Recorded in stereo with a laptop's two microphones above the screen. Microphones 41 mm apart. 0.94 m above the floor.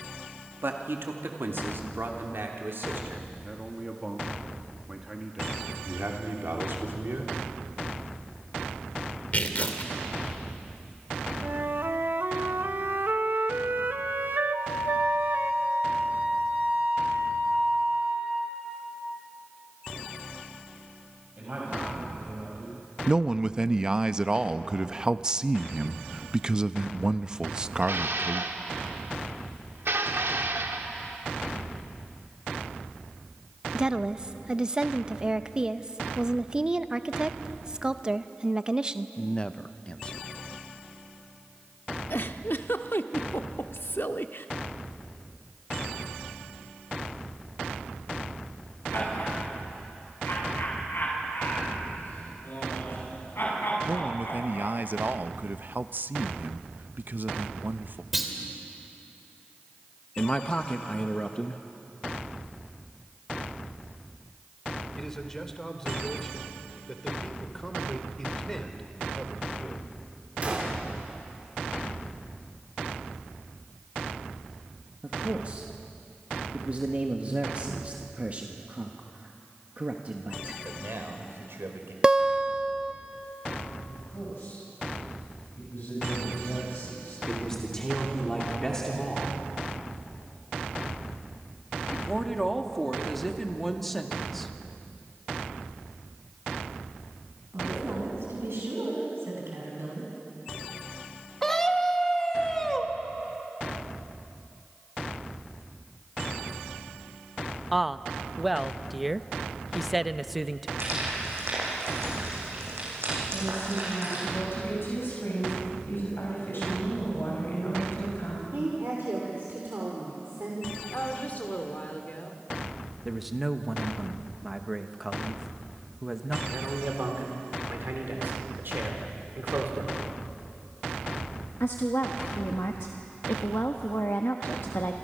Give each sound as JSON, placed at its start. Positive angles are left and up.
{"t": 0.6, "sound": "a man speaking", "side_deg": -65, "distance_m": 2.0}
{"t": 3.4, "sound": "a man speaking", "side_deg": -10, "distance_m": 2.0}
{"t": 5.8, "sound": "a man speaking", "side_deg": -70, "distance_m": 2.5}
{"t": 9.3, "sound": "tearing paper", "side_deg": 40, "distance_m": 2.5}
{"t": 11.4, "sound": "a flute", "side_deg": -60, "distance_m": 1.0}
{"t": 14.5, "sound": "a flute", "side_deg": -90, "distance_m": 7.0}
{"t": 21.4, "sound": "a man speaking", "side_deg": -40, "distance_m": 6.5}
{"t": 23.1, "sound": "a man speaking", "side_deg": -20, "distance_m": 0.7}
{"t": 27.8, "sound": "dishes clattering", "side_deg": -75, "distance_m": 1.3}
{"t": 33.7, "sound": "a woman speaking", "side_deg": -25, "distance_m": 0.6}
{"t": 39.2, "sound": "a man speaking", "side_deg": 25, "distance_m": 0.7}
{"t": 42.1, "sound": "a giggle", "side_deg": 65, "distance_m": 0.8}
{"t": 48.9, "sound": "laughter", "side_deg": 65, "distance_m": 9.0}
{"t": 53.8, "sound": "a man speaking", "side_deg": -55, "distance_m": 0.5}
{"t": 58.1, "sound": "a clunk", "side_deg": 0, "distance_m": 3.5}
{"t": 60.2, "sound": "a man speaking", "side_deg": 25, "distance_m": 1.1}
{"t": 65.0, "sound": "a man speaking", "side_deg": 15, "distance_m": 3.0}
{"t": 70.4, "sound": "a gunshot", "side_deg": -35, "distance_m": 3.0}
{"t": 75.0, "sound": "a man speaking", "side_deg": -35, "distance_m": 1.6}
{"t": 80.6, "sound": "a man speaking", "side_deg": -75, "distance_m": 3.5}
{"t": 82.0, "sound": "a guitar", "side_deg": -20, "distance_m": 0.6}
{"t": 83.9, "sound": "a man speaking", "side_deg": 70, "distance_m": 6.0}
{"t": 87.3, "sound": "a man speaking", "side_deg": 15, "distance_m": 2.5}
{"t": 91.9, "sound": "a woman speaking", "side_deg": 5, "distance_m": 2.5}
{"t": 97.5, "sound": "a woman speaking", "side_deg": -80, "distance_m": 7.0}
{"t": 101.4, "sound": "a scream", "side_deg": 10, "distance_m": 1.5}
{"t": 107.7, "sound": "a woman speaking", "side_deg": 0, "distance_m": 0.7}
{"t": 110.8, "sound": "frying", "side_deg": -75, "distance_m": 8.5}
{"t": 113.3, "sound": "a woman speaking", "side_deg": 65, "distance_m": 6.0}
{"t": 118.5, "sound": "a woman speaking", "side_deg": -65, "distance_m": 3.0}
{"t": 120.9, "sound": "a woman speaking", "side_deg": 45, "distance_m": 2.5}
{"t": 123.0, "sound": "a man speaking", "side_deg": -5, "distance_m": 1.0}
{"t": 126.5, "sound": "a man speaking", "side_deg": -65, "distance_m": 3.5}
{"t": 131.6, "sound": "a woman speaking", "side_deg": 75, "distance_m": 1.2}